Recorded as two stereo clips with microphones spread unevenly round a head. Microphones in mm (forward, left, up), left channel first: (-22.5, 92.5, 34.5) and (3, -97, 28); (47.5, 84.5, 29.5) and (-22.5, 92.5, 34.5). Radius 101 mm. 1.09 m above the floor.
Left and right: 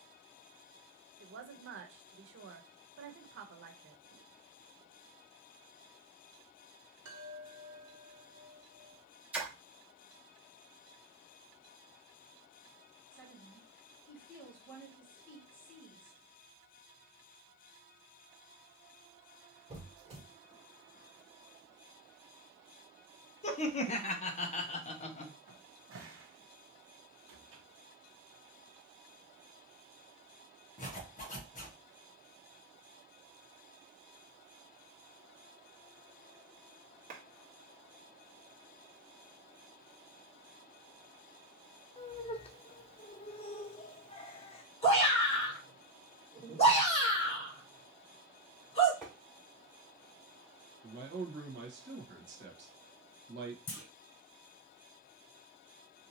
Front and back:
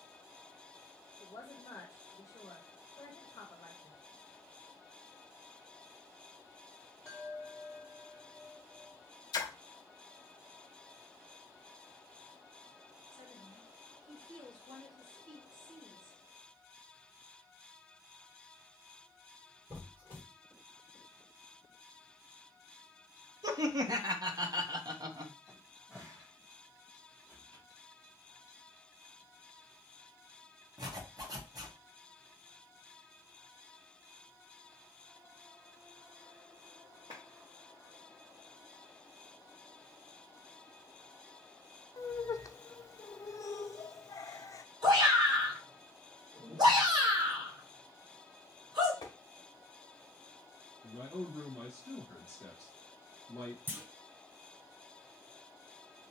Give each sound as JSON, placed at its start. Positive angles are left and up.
{"t": 1.2, "sound": "a woman speaking", "azimuth_deg": -60, "distance_m": 0.8}
{"t": 7.0, "sound": "a chime", "azimuth_deg": -95, "distance_m": 1.5}
{"t": 9.3, "sound": "a splash", "azimuth_deg": 0, "distance_m": 0.7}
{"t": 13.1, "sound": "a woman speaking", "azimuth_deg": 180, "distance_m": 2.5}
{"t": 19.7, "sound": "a squeak", "azimuth_deg": -145, "distance_m": 1.4}
{"t": 23.4, "sound": "laughter", "azimuth_deg": 150, "distance_m": 0.9}
{"t": 25.5, "sound": "a cupboard door", "azimuth_deg": -100, "distance_m": 0.9}
{"t": 30.8, "sound": "a zipper", "azimuth_deg": 150, "distance_m": 1.3}
{"t": 37.1, "sound": "a clap", "azimuth_deg": -135, "distance_m": 1.1}
{"t": 42.0, "sound": "laughter", "azimuth_deg": 35, "distance_m": 0.6}
{"t": 44.8, "sound": "a shout", "azimuth_deg": 155, "distance_m": 2.0}
{"t": 49.0, "sound": "tapping", "azimuth_deg": 10, "distance_m": 1.0}
{"t": 50.8, "sound": "a man speaking", "azimuth_deg": -75, "distance_m": 1.2}
{"t": 53.7, "sound": "a clunk", "azimuth_deg": 120, "distance_m": 2.0}